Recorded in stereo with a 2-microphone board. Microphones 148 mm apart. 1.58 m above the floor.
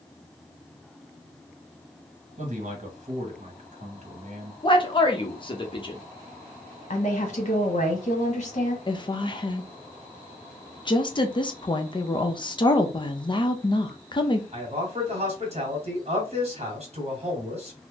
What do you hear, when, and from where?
2.4 s a man speaking: 50° right (ahead or behind), 1.5 m
4.6 s a man speaking: 35° left (ahead or behind), 0.9 m
6.9 s a woman speaking: 55° left (ahead or behind), 1.3 m
8.9 s a woman speaking: 30° left (ahead or behind), 0.6 m
14.5 s a man speaking: 45° right (ahead or behind), 1.3 m